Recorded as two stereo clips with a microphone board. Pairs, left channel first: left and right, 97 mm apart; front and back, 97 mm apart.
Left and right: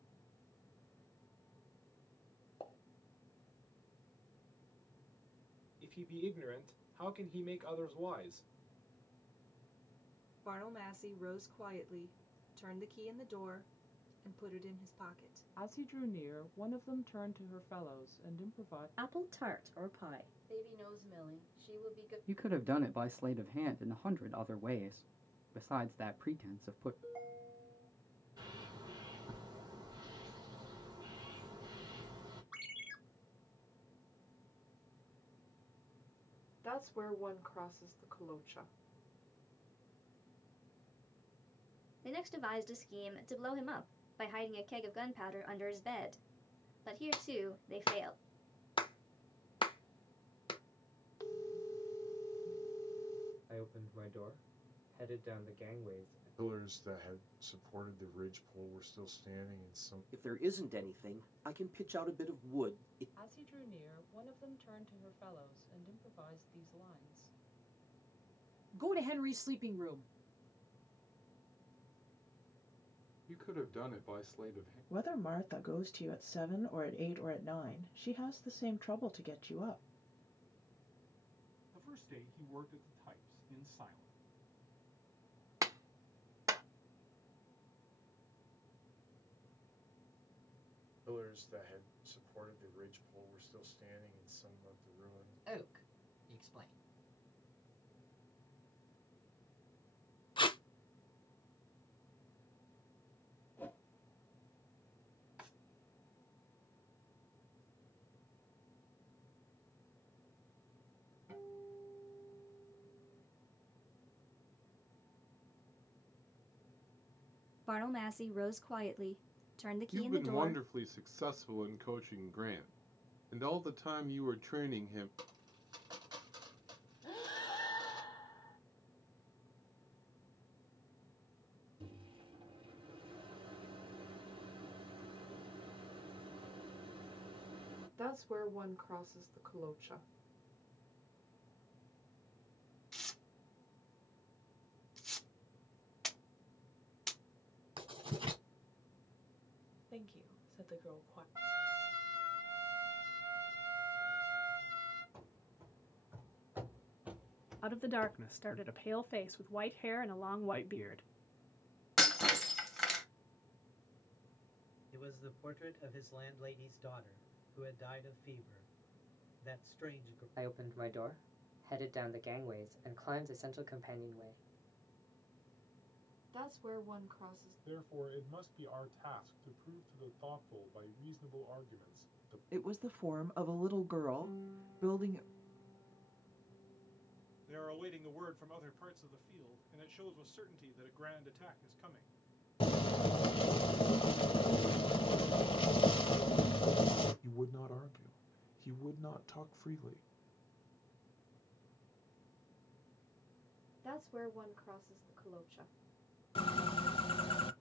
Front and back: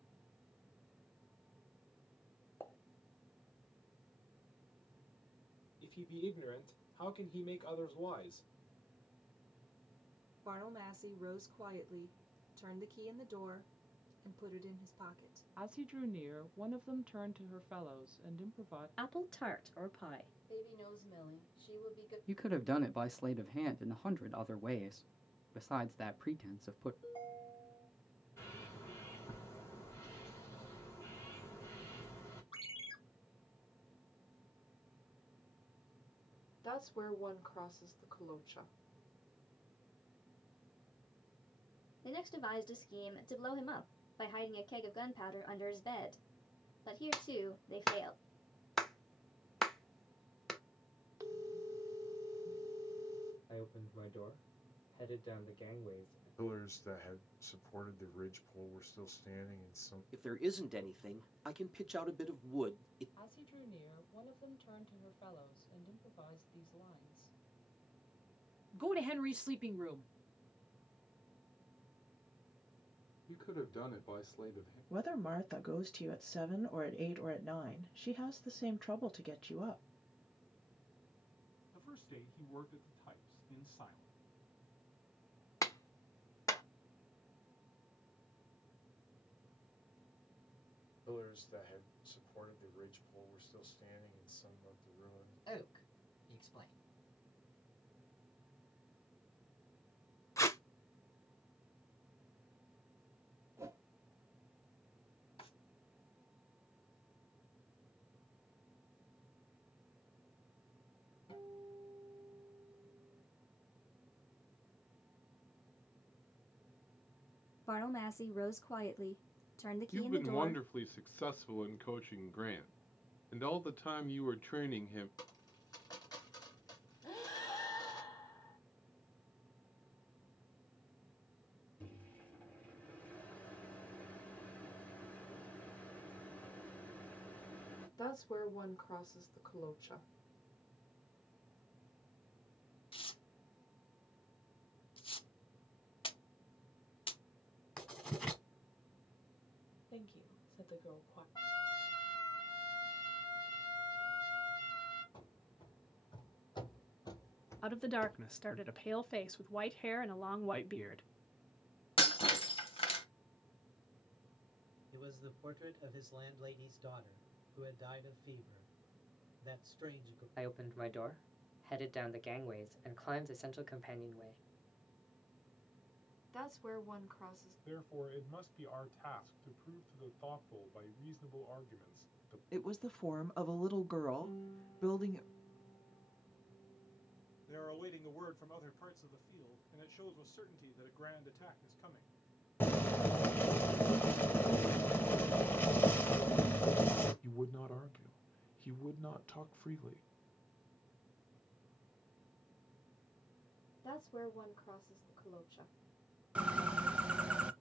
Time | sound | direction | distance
2.6 | a pop | 65° left | 0.8 m
5.8 | a man speaking | 15° right | 1.9 m
10.4 | a woman speaking | straight behind | 1.2 m
15.6 | a woman speaking | 110° left | 0.7 m
19.0 | a woman speaking | 75° right | 1.0 m
20.5 | a woman speaking | 15° right | 2.5 m
22.3 | a man speaking | 95° right | 0.8 m
27.0 | a ringtone | 25° right | 3.5 m
28.4 | a bird | 55° right | 1.9 m
32.5 | a ringtone | 15° right | 1.9 m
36.6 | a woman speaking | 25° left | 1.8 m
42.0 | a woman speaking | straight ahead | 1.0 m
47.1 | a clap | 85° left | 0.9 m
51.2 | a phone ringing | 135° left | 0.9 m
53.5 | a man speaking | 20° right | 2 m
56.4 | a man speaking | 50° right | 1.4 m
60.1 | a man speaking | 100° right | 0.9 m
63.2 | a woman speaking | 15° left | 2.0 m
68.7 | a woman speaking | 110° right | 0.8 m
73.3 | a man speaking | 10° left | 2.0 m
74.9 | a woman speaking | 80° left | 1.3 m
81.7 | a man speaking | 25° right | 3.5 m
85.6 | a clap | 45° right | 0.9 m
91.1 | a man speaking | 25° right | 3 m
95.5 | a man speaking | 15° right | 3 m
100.4 | tape being pulled | 60° left | 0.6 m
103.6 | a whoosh | 145° left | 0.7 m
105.4 | a drawer | 10° right | 2.0 m
111.3 | a guitar | 25° right | 3.5 m
117.7 | a woman speaking | straight ahead | 0.8 m
119.9 | a man speaking | 60° right | 0.8 m
125.2 | a dropped coin | 45° right | 2 m
127.0 | breathing | 50° left | 1.7 m
131.8 | a microwave | 70° right | 1.4 m
138.0 | a woman speaking | 30° right | 1.5 m
142.9 | tearing paper | 5° left | 0.8 m
147.8 | writing | 80° right | 2 m
149.9 | a woman speaking | 5° right | 1.7 m
151.3 | a trumpet | 35° right | 1.6 m
155.1 | running footsteps | 25° right | 1.8 m
157.6 | a woman speaking | 70° left | 0.6 m
162.0 | breaking glass | 5° left | 1.6 m
164.9 | a man speaking | 150° left | 1.4 m
170.4 | a man speaking | 90° right | 1.0 m
176.3 | a woman speaking | 90° right | 1.7 m
177.7 | a man speaking | 70° right | 2.0 m
182.5 | a woman speaking | 65° right | 0.7 m
184.2 | a piano | 25° right | 2.5 m
187.5 | a man speaking | 10° right | 1.4 m
192.6 | boiling | 70° left | 1.0 m
197.2 | a man speaking | 65° left | 1.1 m
203.8 | a woman speaking | 5° right | 1.2 m
206.3 | a bird | 100° left | 0.7 m